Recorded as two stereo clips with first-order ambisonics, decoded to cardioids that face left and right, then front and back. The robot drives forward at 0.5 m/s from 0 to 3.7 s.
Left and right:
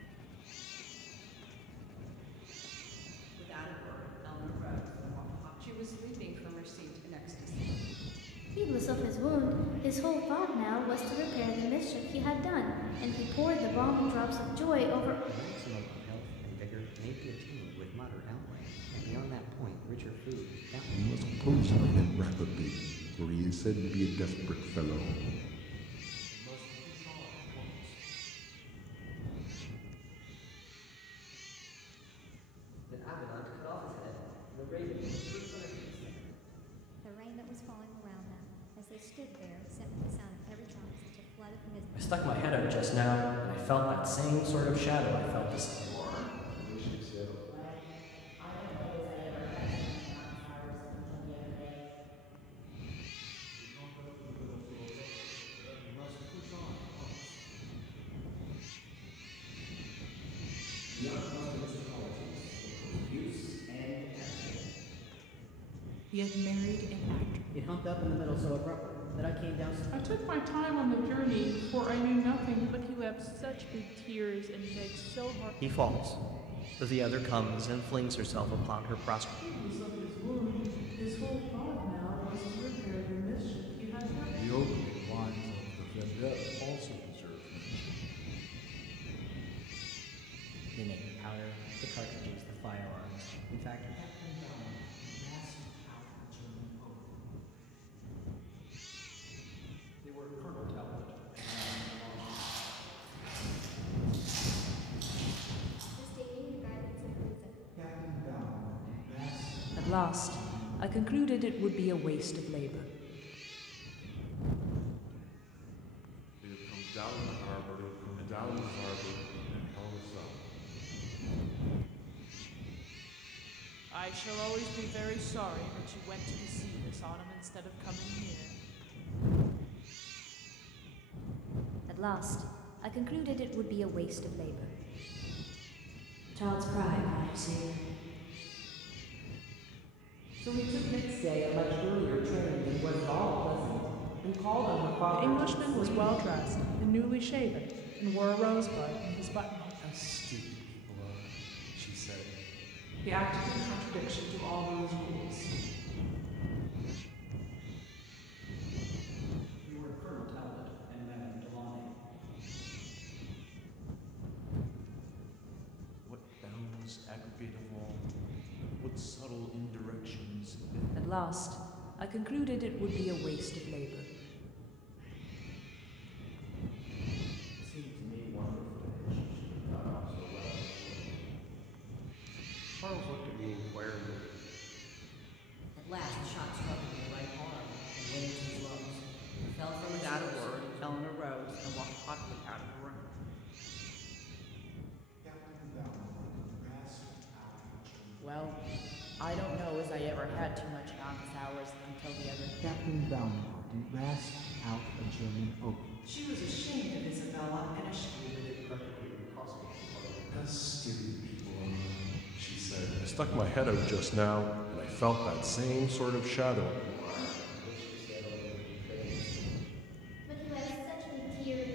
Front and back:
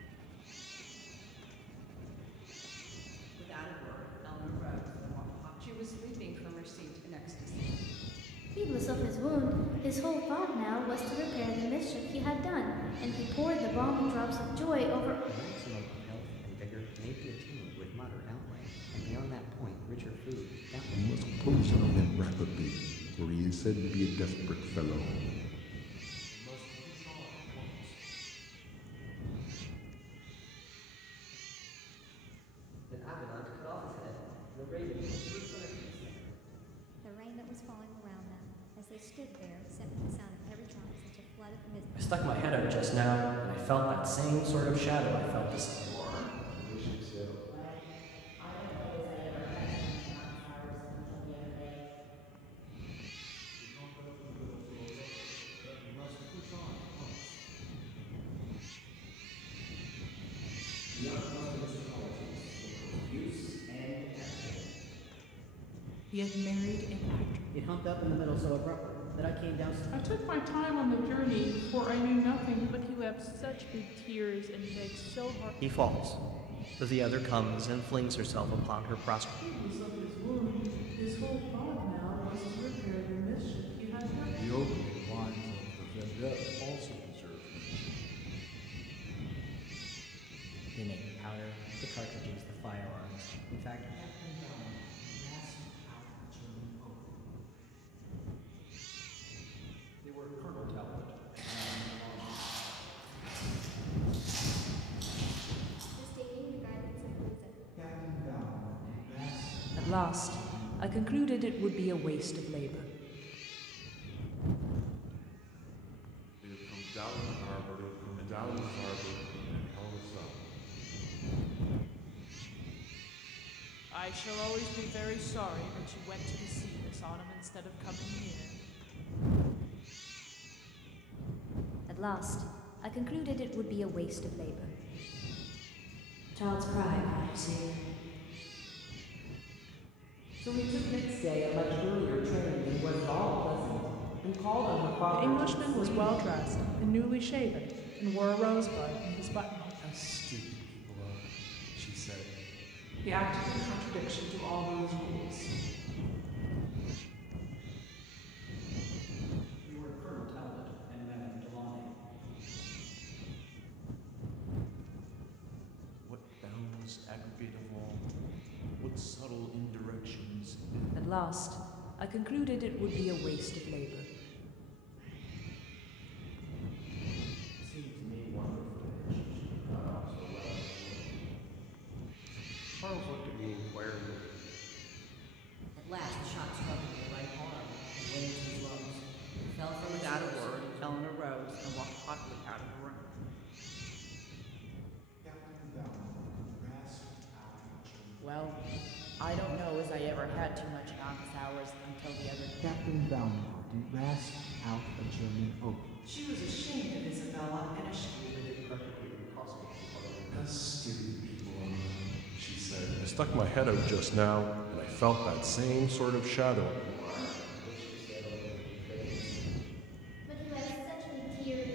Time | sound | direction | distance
3.4 | a woman speaking | 115° right | 1.4 m
5.6 | a woman speaking | 115° right | 1.5 m
8.6 | a woman speaking | 70° left | 1.2 m
15.3 | a man speaking | 75° right | 0.9 m
20.9 | a man speaking | 30° right | 0.6 m
26.3 | a man speaking | 55° right | 1.7 m
32.9 | a man speaking | 80° left | 3.5 m
37.0 | a woman speaking | 125° right | 0.7 m
42.0 | a man speaking | 130° left | 1.7 m
45.8 | a man speaking | 80° left | 5 m
47.5 | a woman speaking | 25° left | 4 m
53.6 | a man speaking | 65° right | 2.5 m
55.8 | a man speaking | 120° left | 1.5 m
60.9 | a man speaking | 65° left | 5 m
66.1 | a woman speaking | 70° right | 0.5 m
67.5 | a man speaking | straight behind | 0.7 m
69.9 | a woman speaking | 40° right | 1.2 m
72.7 | a woman speaking | 35° right | 0.6 m
75.6 | a man speaking | 140° right | 0.5 m
79.4 | a woman speaking | 170° left | 1.5 m
84.4 | a man speaking | 70° left | 1.0 m
90.8 | a man speaking | 70° right | 0.8 m
94.0 | a man speaking | 80° left | 4 m
100.0 | a man speaking | 165° left | 2.5 m
101.4 | chewing | 95° right | 3 m
106.0 | a woman speaking | 150° left | 1.8 m
107.8 | a man speaking | 55° right | 2.5 m
109.8 | a woman speaking | 105° left | 0.6 m
116.4 | a man speaking | 70° left | 1.2 m
117.8 | a man speaking | 130° left | 0.8 m
123.9 | a woman speaking | 45° right | 0.6 m
131.9 | a woman speaking | 75° right | 0.6 m
136.3 | a woman speaking | 35° right | 1.8 m
140.4 | a woman speaking | 50° right | 1.4 m
145.1 | a woman speaking | 125° right | 0.7 m
149.8 | a man speaking | 110° right | 1.1 m
153.1 | a woman speaking | 130° right | 1.5 m
159.7 | a man speaking | 95° right | 4 m
166.1 | a man speaking | 175° left | 1.0 m
170.9 | a woman speaking | straight ahead | 0.7 m
177.6 | a man speaking | 140° left | 2.0 m
182.8 | a man speaking | 40° right | 1.0 m
185.8 | a man speaking | 140° left | 2 m
189.9 | a woman speaking | 160° left | 0.8 m
195.2 | a man speaking | 105° right | 4.5 m
198.2 | a woman speaking | straight behind | 0.9 m
202.6 | a man speaking | 150° right | 0.5 m
206.1 | a woman speaking | 80° left | 5 m
208.1 | a man speaking | 165° right | 3.5 m
210.3 | a man speaking | 115° left | 4 m
213.0 | a man speaking | 175° right | 0.7 m
216.8 | a man speaking | 70° left | 4.5 m
220.3 | a woman speaking | 45° left | 4 m